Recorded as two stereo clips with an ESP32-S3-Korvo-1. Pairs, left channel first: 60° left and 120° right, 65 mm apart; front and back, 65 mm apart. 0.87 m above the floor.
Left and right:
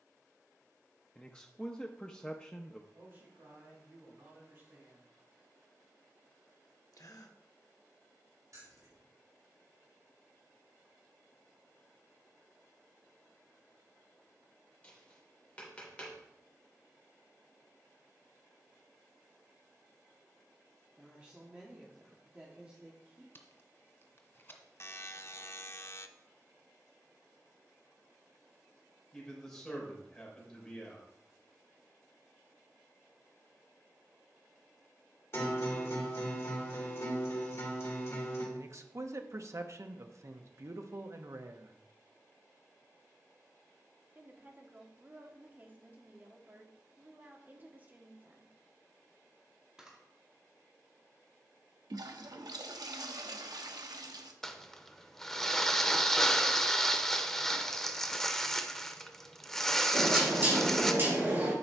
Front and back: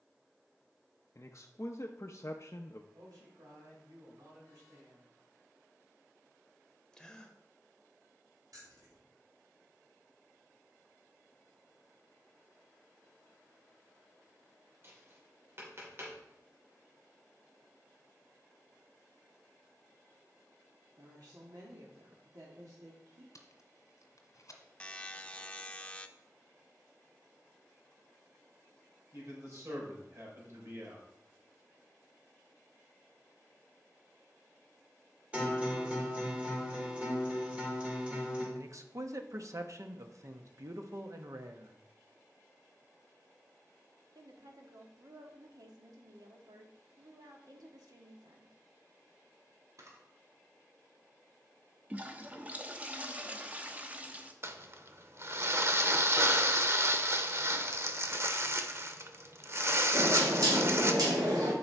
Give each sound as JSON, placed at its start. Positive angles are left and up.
{"t": 1.1, "sound": "a man speaking", "azimuth_deg": -10, "distance_m": 0.6}
{"t": 2.9, "sound": "a man speaking", "azimuth_deg": -160, "distance_m": 4.5}
{"t": 6.9, "sound": "a gasp", "azimuth_deg": 75, "distance_m": 1.0}
{"t": 8.5, "sound": "keys jangling", "azimuth_deg": -155, "distance_m": 5.0}
{"t": 14.8, "sound": "tapping", "azimuth_deg": 130, "distance_m": 3.0}
{"t": 21.0, "sound": "a woman speaking", "azimuth_deg": 170, "distance_m": 1.6}
{"t": 23.4, "sound": "tape being pulled", "azimuth_deg": 15, "distance_m": 1.4}
{"t": 24.8, "sound": "a buzzer", "azimuth_deg": 60, "distance_m": 0.5}
{"t": 29.1, "sound": "a man speaking", "azimuth_deg": 140, "distance_m": 4.0}
{"t": 35.3, "sound": "a guitar", "azimuth_deg": 110, "distance_m": 2.5}
{"t": 38.5, "sound": "a man speaking", "azimuth_deg": -155, "distance_m": 0.9}
{"t": 44.1, "sound": "a woman speaking", "azimuth_deg": 180, "distance_m": 1.6}
{"t": 49.8, "sound": "a camera shutter", "azimuth_deg": 160, "distance_m": 1.6}
{"t": 51.9, "sound": "a toilet flushing", "azimuth_deg": -115, "distance_m": 0.8}
{"t": 54.4, "sound": "crumpling", "azimuth_deg": 140, "distance_m": 0.8}
{"t": 59.9, "sound": "knocking", "azimuth_deg": -175, "distance_m": 3.5}